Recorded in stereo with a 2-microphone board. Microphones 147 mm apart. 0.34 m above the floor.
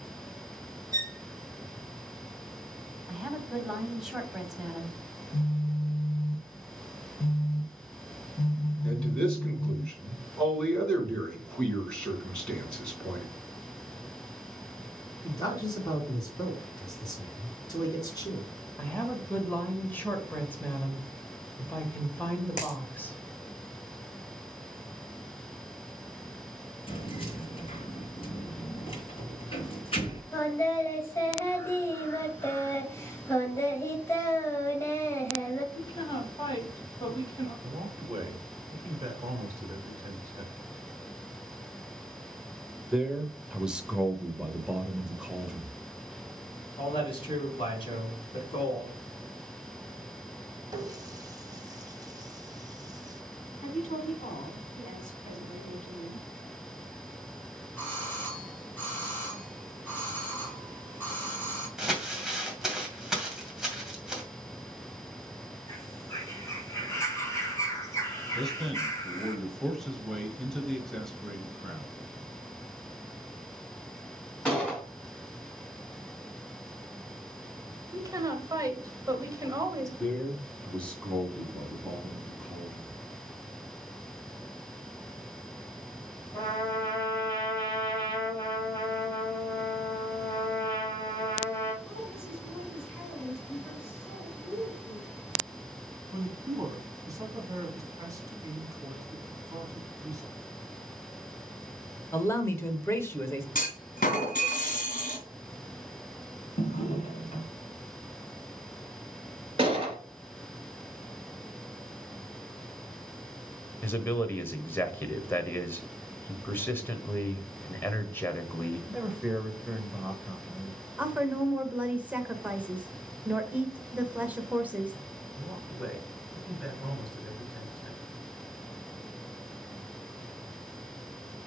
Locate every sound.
0.9 s a violin: 60° left (ahead or behind), 2.5 m
3.1 s a woman speaking: 5° right (ahead or behind), 1.8 m
5.1 s a phone buzzing: 20° left (ahead or behind), 1.9 m
8.8 s a man speaking: 5° left (ahead or behind), 3 m
15.2 s a man speaking: 30° left (ahead or behind), 3 m
18.8 s a woman speaking: 15° left (ahead or behind), 1.6 m
22.6 s a dropped coin: 55° left (ahead or behind), 3 m
26.9 s keys jangling: 40° left (ahead or behind), 3 m
30.3 s singing: 20° left (ahead or behind), 1.8 m
35.7 s a woman speaking: 30° left (ahead or behind), 2.5 m
37.6 s a man speaking: 25° right (ahead or behind), 1.6 m
42.9 s a man speaking: 5° right (ahead or behind), 1.0 m
46.8 s a man speaking: 40° left (ahead or behind), 3.5 m
50.7 s a running tap: 25° right (ahead or behind), 1.4 m
53.6 s a woman speaking: 55° left (ahead or behind), 2.5 m
57.8 s a doorbell: 15° left (ahead or behind), 3 m
61.8 s crumpling: 5° right (ahead or behind), 2.5 m
65.7 s a bird: 20° left (ahead or behind), 2 m
68.3 s a man speaking: 5° left (ahead or behind), 1.6 m
74.5 s a gunshot: 10° left (ahead or behind), 3.5 m
77.9 s a woman speaking: 25° right (ahead or behind), 1.6 m
80.0 s a man speaking: 5° left (ahead or behind), 2.5 m
86.3 s a trumpet: 15° left (ahead or behind), 2 m
91.8 s a woman speaking: 15° left (ahead or behind), 3.5 m
96.1 s a man speaking: 25° right (ahead or behind), 2.5 m
102.1 s a man speaking: 15° left (ahead or behind), 0.9 m
103.5 s a clunk: 75° left (ahead or behind), 1.6 m
106.6 s a drawer: 55° left (ahead or behind), 1.6 m
109.6 s a gunshot: 40° right (ahead or behind), 2.5 m
113.8 s a man speaking: 15° left (ahead or behind), 1.1 m
118.9 s a man speaking: 5° right (ahead or behind), 1.0 m
121.0 s a woman speaking: 10° right (ahead or behind), 0.9 m
125.4 s a man speaking: 5° left (ahead or behind), 3.5 m